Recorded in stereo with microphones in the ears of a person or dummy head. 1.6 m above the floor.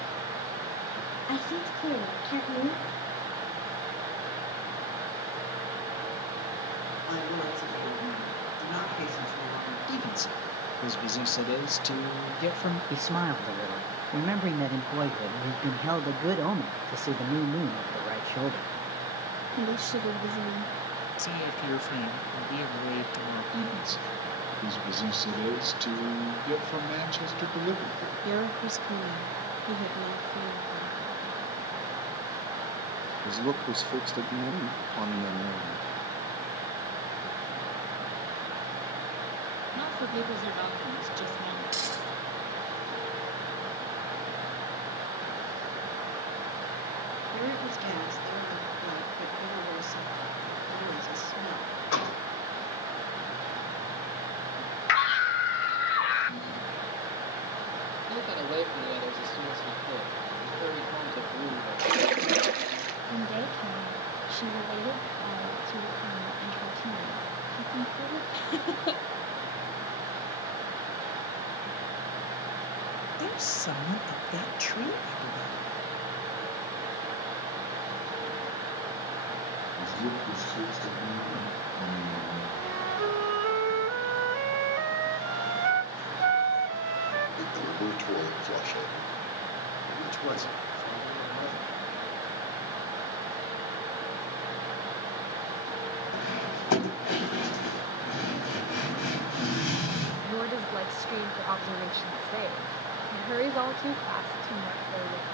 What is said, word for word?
I can't hear you. Can't you? I will to you. Do not hasten to alarm. Even so, his business it is to get from... He smiled a little, remembering that in boyhood it had been held a good omen to see the new moon over the right shoulder. And they shivered visibly. See if your friend will be away tomorrow. Even so, his business it is to get from Manchester to Liverpool. Eric was coming. He had no fear of him. His look was fixed again on the unknown. Not for papers or documents, just memories. Eric was cast through the light, but everywhere something. Always a smell. He got away from the others as soon as he could, and hurried home to brood. When day came, she related all to Owen and Tortina, who concluded... There's someone up that tree, I believe. His look was fixed again on the unknown. A laboratory flush everywhere. But which was it, father or mother? Nor does blood stream for observation save. It hurries all too fast to mark their way.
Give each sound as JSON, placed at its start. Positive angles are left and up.
{"t": 1.3, "sound": "a woman speaking", "side_deg": 25, "distance_m": 2.5}
{"t": 7.0, "sound": "a woman speaking", "side_deg": 65, "distance_m": 3.5}
{"t": 9.9, "sound": "a man speaking", "side_deg": 55, "distance_m": 1.1}
{"t": 12.9, "sound": "a man speaking", "side_deg": -15, "distance_m": 0.6}
{"t": 19.6, "sound": "a woman speaking", "side_deg": -70, "distance_m": 1.0}
{"t": 21.2, "sound": "a man speaking", "side_deg": 80, "distance_m": 0.8}
{"t": 23.5, "sound": "a man speaking", "side_deg": -35, "distance_m": 2.5}
{"t": 28.2, "sound": "a woman speaking", "side_deg": -60, "distance_m": 0.9}
{"t": 33.2, "sound": "a man speaking", "side_deg": -25, "distance_m": 0.5}
{"t": 39.8, "sound": "a man speaking", "side_deg": -75, "distance_m": 2.0}
{"t": 41.7, "sound": "a dropped coin", "side_deg": -15, "distance_m": 3.5}
{"t": 47.3, "sound": "a woman speaking", "side_deg": -80, "distance_m": 2.5}
{"t": 51.9, "sound": "a door slam", "side_deg": 75, "distance_m": 4.5}
{"t": 54.9, "sound": "a scream", "side_deg": 60, "distance_m": 1.1}
{"t": 58.1, "sound": "a man speaking", "side_deg": -30, "distance_m": 2.5}
{"t": 61.8, "sound": "a splash", "side_deg": -50, "distance_m": 1.5}
{"t": 63.1, "sound": "a woman speaking", "side_deg": -40, "distance_m": 1.4}
{"t": 68.3, "sound": "laughter", "side_deg": 20, "distance_m": 0.6}
{"t": 73.2, "sound": "a woman speaking", "side_deg": 50, "distance_m": 1.0}
{"t": 79.8, "sound": "a man speaking", "side_deg": 85, "distance_m": 10.0}
{"t": 82.5, "sound": "a flute", "side_deg": -70, "distance_m": 1.7}
{"t": 87.4, "sound": "a toilet flushing", "side_deg": 60, "distance_m": 1.1}
{"t": 89.9, "sound": "a man speaking", "side_deg": 75, "distance_m": 3.0}
{"t": 96.1, "sound": "cutlery clinking", "side_deg": 70, "distance_m": 5.0}
{"t": 100.2, "sound": "a woman speaking", "side_deg": -15, "distance_m": 0.6}